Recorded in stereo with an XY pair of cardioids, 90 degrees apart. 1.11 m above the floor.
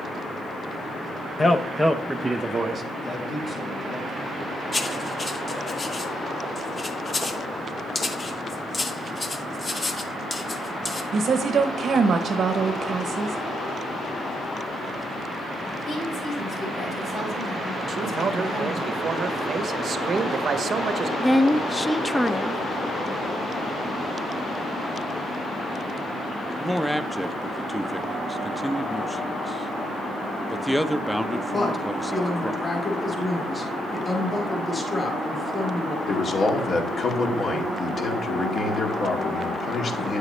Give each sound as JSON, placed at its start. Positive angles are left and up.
{"t": 1.4, "sound": "a man speaking", "azimuth_deg": 30, "distance_m": 0.7}
{"t": 3.0, "sound": "a man speaking", "azimuth_deg": 55, "distance_m": 4.5}
{"t": 4.7, "sound": "writing", "azimuth_deg": 30, "distance_m": 1.3}
{"t": 11.1, "sound": "a woman speaking", "azimuth_deg": -65, "distance_m": 0.9}
{"t": 15.8, "sound": "a woman speaking", "azimuth_deg": 70, "distance_m": 6.0}
{"t": 17.9, "sound": "a man speaking", "azimuth_deg": -55, "distance_m": 0.8}
{"t": 21.2, "sound": "a woman speaking", "azimuth_deg": 10, "distance_m": 0.7}
{"t": 26.6, "sound": "a man speaking", "azimuth_deg": -5, "distance_m": 0.7}
{"t": 31.5, "sound": "a woman speaking", "azimuth_deg": 30, "distance_m": 5.0}
{"t": 36.1, "sound": "a man speaking", "azimuth_deg": 50, "distance_m": 2.0}